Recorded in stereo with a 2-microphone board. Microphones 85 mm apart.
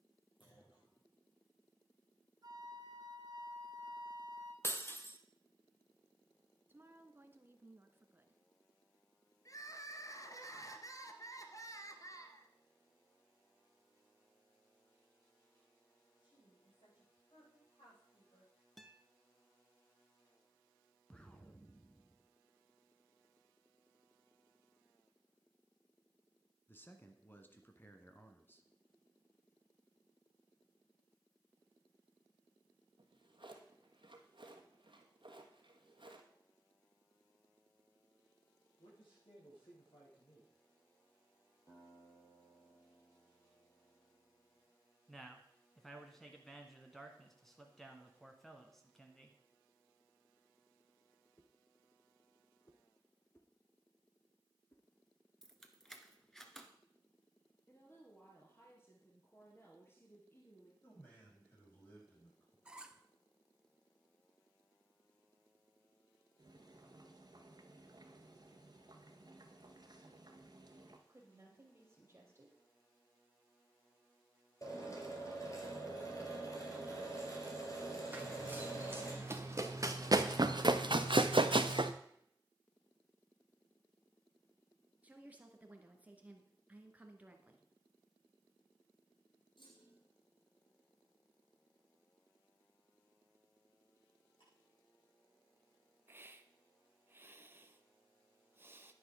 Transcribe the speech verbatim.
Tomorrow I'm going to leave New York for good. She's such a perfect housekeeper. The second was to prepare their arms. What does scandal signify to me? Now, if I were to take advantage of the darkness to slip down to the poor fellows, said Kennedy. In a little while, Hyacinth and Coronel were seated eagerly. No man could have lived in the Could nothing be suggested? Show yourself at the window and say to him, I am coming directly.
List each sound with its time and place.
0.4 s a clunk: 75° left (ahead or behind), 6.5 m
2.4 s a flute: 55° right (ahead or behind), 2 m
4.6 s breaking glass: 30° left (ahead or behind), 1.0 m
6.7 s a woman speaking: 25° right (ahead or behind), 1.3 m
9.4 s crying: 40° left (ahead or behind), 1.3 m
16.2 s a woman speaking: 75° left (ahead or behind), 8.5 m
18.8 s a guitar: centre (ahead or behind), 0.9 m
21.1 s an explosion: 10° left (ahead or behind), 1.4 m
26.7 s a man speaking: 25° left (ahead or behind), 1.3 m
33.0 s a drawer: 75° right (ahead or behind), 1.7 m
38.8 s a man speaking: 80° left, 8.5 m
41.7 s a guitar: 45° left (ahead or behind), 4 m
45.1 s a man speaking: 5° left (ahead or behind), 1.4 m
51.4 s a whoosh: 25° left (ahead or behind), 1.5 m
55.4 s keys jangling: 5° left (ahead or behind), 1.3 m
57.7 s a woman speaking: 30° left (ahead or behind), 2.5 m
60.8 s a man speaking: 35° left (ahead or behind), 8 m
62.6 s a squeak: 10° right (ahead or behind), 0.9 m
66.4 s boiling: 55° right (ahead or behind), 1.7 m
71.1 s a woman speaking: 30° right (ahead or behind), 3.5 m
74.6 s a drill: 40° left (ahead or behind), 3 m
78.1 s running footsteps: 20° right (ahead or behind), 2.5 m; by 81.9 s 70° right (ahead or behind), 1.2 m
85.0 s a woman speaking: 20° right (ahead or behind), 2.0 m
89.6 s a clunk: 75° left (ahead or behind), 4 m
94.4 s ticking: 80° left, 9 m
96.1 s a hiss: 25° right (ahead or behind), 0.8 m